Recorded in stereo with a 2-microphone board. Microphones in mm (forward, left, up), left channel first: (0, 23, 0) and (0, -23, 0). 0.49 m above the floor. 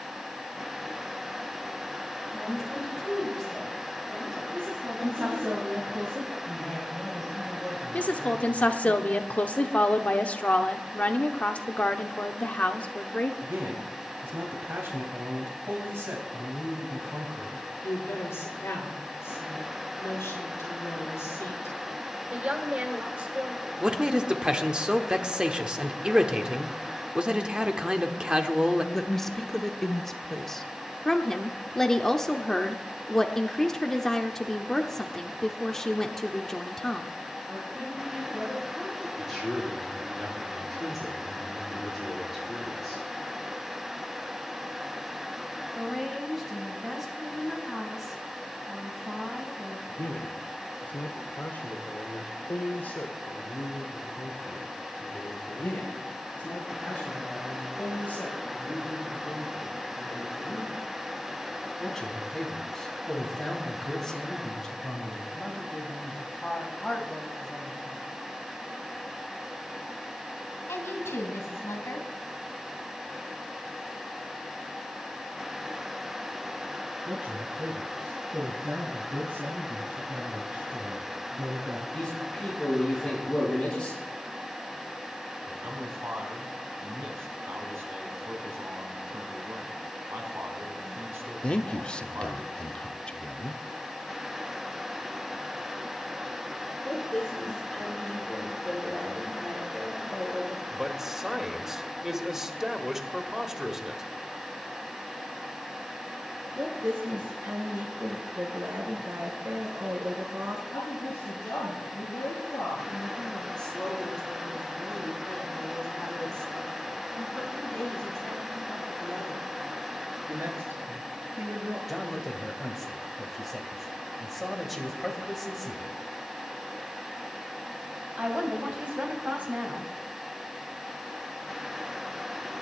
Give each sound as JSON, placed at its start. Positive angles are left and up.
{"t": 2.3, "sound": "a woman speaking", "side_deg": -5, "distance_m": 7.5}
{"t": 4.5, "sound": "a woman speaking", "side_deg": -50, "distance_m": 3.0}
{"t": 6.5, "sound": "a man speaking", "side_deg": 0, "distance_m": 9.0}
{"t": 7.9, "sound": "a woman speaking", "side_deg": 35, "distance_m": 0.9}
{"t": 13.4, "sound": "a man speaking", "side_deg": -60, "distance_m": 3.0}
{"t": 17.8, "sound": "a woman speaking", "side_deg": 65, "distance_m": 6.0}
{"t": 22.3, "sound": "a woman speaking", "side_deg": -30, "distance_m": 2.0}
{"t": 23.8, "sound": "a man speaking", "side_deg": -20, "distance_m": 1.1}
{"t": 28.9, "sound": "a woman speaking", "side_deg": 10, "distance_m": 1.0}
{"t": 31.1, "sound": "a woman speaking", "side_deg": 10, "distance_m": 0.9}
{"t": 37.5, "sound": "a woman speaking", "side_deg": -15, "distance_m": 4.0}
{"t": 39.2, "sound": "a man speaking", "side_deg": -5, "distance_m": 8.5}
{"t": 45.8, "sound": "a woman speaking", "side_deg": -5, "distance_m": 3.0}
{"t": 49.9, "sound": "a man speaking", "side_deg": 45, "distance_m": 1.4}
{"t": 55.5, "sound": "a man speaking", "side_deg": 35, "distance_m": 9.5}
{"t": 61.8, "sound": "a man speaking", "side_deg": 5, "distance_m": 3.0}
{"t": 65.3, "sound": "a woman speaking", "side_deg": 15, "distance_m": 2.5}
{"t": 70.7, "sound": "a woman speaking", "side_deg": 75, "distance_m": 2.5}
{"t": 77.1, "sound": "a man speaking", "side_deg": -45, "distance_m": 3.5}
{"t": 81.9, "sound": "a man speaking", "side_deg": 20, "distance_m": 8.0}
{"t": 85.5, "sound": "a man speaking", "side_deg": -65, "distance_m": 3.5}
{"t": 91.4, "sound": "a man speaking", "side_deg": 20, "distance_m": 0.8}
{"t": 96.8, "sound": "a woman speaking", "side_deg": 5, "distance_m": 9.0}
{"t": 100.7, "sound": "a man speaking", "side_deg": -10, "distance_m": 1.4}
{"t": 106.5, "sound": "a woman speaking", "side_deg": -80, "distance_m": 5.5}
{"t": 110.7, "sound": "a woman speaking", "side_deg": 75, "distance_m": 9.5}
{"t": 113.5, "sound": "a woman speaking", "side_deg": 15, "distance_m": 6.5}
{"t": 120.3, "sound": "a woman speaking", "side_deg": -75, "distance_m": 6.5}
{"t": 121.9, "sound": "a man speaking", "side_deg": 0, "distance_m": 2.5}
{"t": 128.2, "sound": "a woman speaking", "side_deg": -35, "distance_m": 3.0}